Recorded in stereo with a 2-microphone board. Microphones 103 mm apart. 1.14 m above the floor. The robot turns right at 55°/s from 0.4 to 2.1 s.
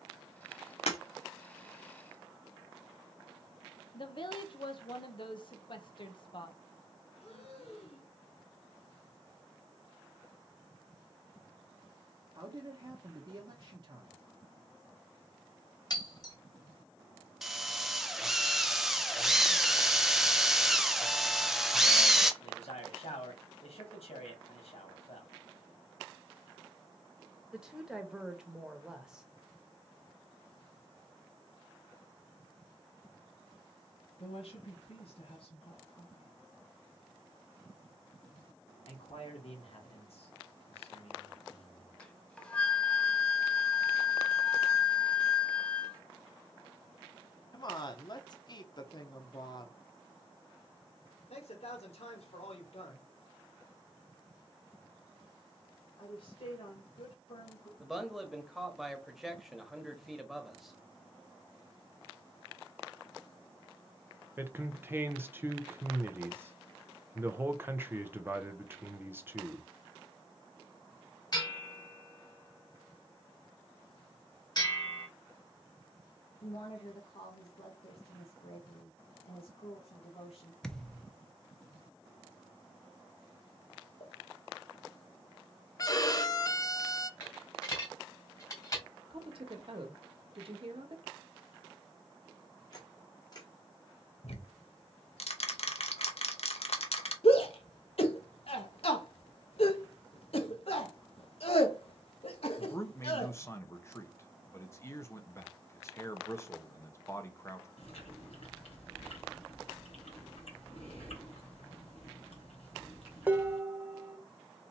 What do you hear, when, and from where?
0.9 s breaking glass: 85° left, 1.6 m; by 1.0 s 80° left, 1.6 m
3.9 s a woman speaking: 50° left (ahead or behind), 0.7 m
7.2 s breathing: 75° left (ahead or behind), 1.8 m
12.3 s a man speaking: 50° right (ahead or behind), 1.1 m
15.9 s breaking glass: 40° left (ahead or behind), 1.2 m
17.4 s a drill: 5° right (ahead or behind), 0.5 m
22.4 s a man speaking: 75° left (ahead or behind), 2 m
27.5 s a woman speaking: 5° right (ahead or behind), 1.2 m
34.2 s a woman speaking: 65° left (ahead or behind), 1.5 m
38.8 s a man speaking: 70° left (ahead or behind), 2 m
42.0 s a flute: 10° left (ahead or behind), 1.1 m
47.5 s a woman speaking: 45° left (ahead or behind), 0.8 m
51.3 s a man speaking: 80° left, 1.7 m
56.0 s a woman speaking: 65° left (ahead or behind), 1.4 m
57.8 s a man speaking: centre (ahead or behind), 1.1 m
64.4 s a man speaking: 20° right (ahead or behind), 0.6 m
71.3 s a bell: 40° left (ahead or behind), 2 m
76.4 s a woman speaking: 65° left (ahead or behind), 1.2 m
80.6 s a thud: 5° left (ahead or behind), 0.6 m
84.0 s a pop: 85° left, 1.2 m
85.8 s a violin: 35° left (ahead or behind), 0.5 m
87.2 s a dropped coin: 35° left (ahead or behind), 2 m
89.1 s a woman speaking: 60° right (ahead or behind), 1.2 m
92.7 s a camera shutter: 40° left (ahead or behind), 1.7 m
94.2 s ticking: 80° left, 0.7 m
97.2 s a shout: 70° left (ahead or behind), 1.0 m
102.6 s a man speaking: 25° left (ahead or behind), 0.9 m
107.8 s chewing: 80° left, 3 m
113.3 s dishes clattering: 15° right (ahead or behind), 0.6 m